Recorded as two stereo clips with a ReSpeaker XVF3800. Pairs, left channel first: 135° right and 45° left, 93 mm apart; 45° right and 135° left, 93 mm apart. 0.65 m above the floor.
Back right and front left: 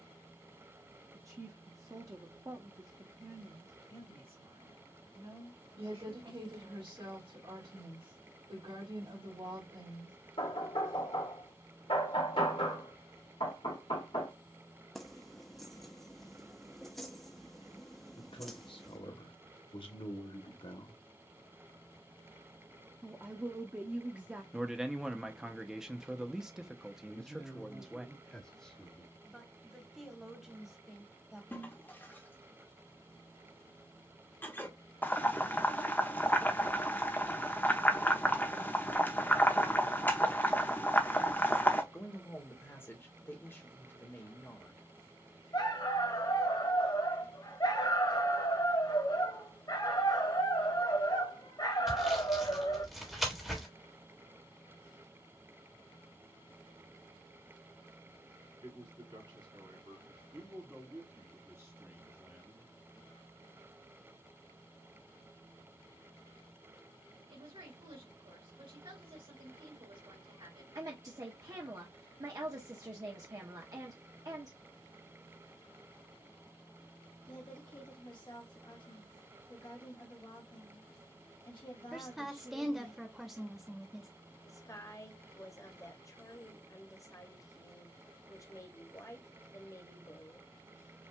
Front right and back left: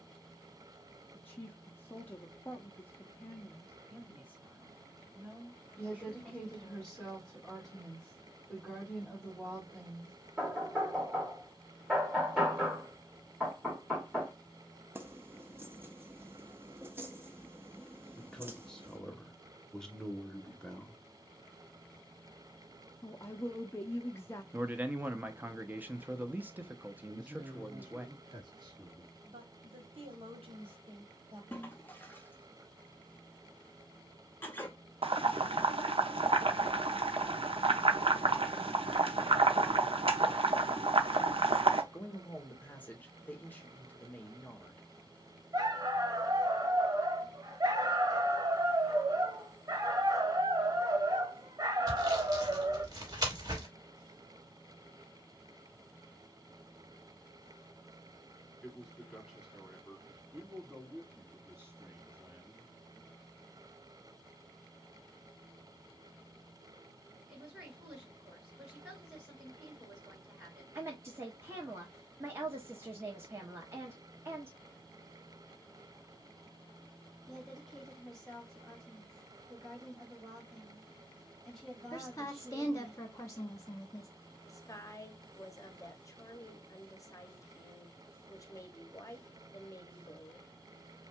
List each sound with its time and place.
1.1 s a woman speaking: 15° left, 0.6 m
3.9 s a woman speaking: 65° left, 2.5 m
5.8 s a woman speaking: 35° left, 2.0 m
10.4 s knocking: 150° right, 1.9 m
14.9 s keys jangling: 140° left, 0.6 m
18.2 s a man speaking: 125° right, 1.1 m
23.0 s a woman speaking: 15° right, 0.5 m
24.5 s a man speaking: 115° left, 0.5 m
27.1 s a man speaking: 140° left, 1.5 m
29.3 s a woman speaking: 130° left, 1.2 m
31.5 s a toilet flushing: 90° right, 0.7 m
35.0 s boiling: 155° left, 0.6 m
41.9 s a man speaking: 100° right, 0.9 m
45.5 s a dog barking: straight behind, 0.7 m
51.9 s sawing: 130° left, 1.4 m
58.6 s a man speaking: 55° left, 1.7 m
60.3 s a man speaking: 90° left, 1.3 m
67.3 s a woman speaking: 55° left, 2.5 m
70.8 s a woman speaking: 80° left, 0.8 m
77.3 s a woman speaking: 130° right, 1.6 m
81.9 s a woman speaking: 40° right, 0.8 m
84.5 s a woman speaking: 90° right, 0.8 m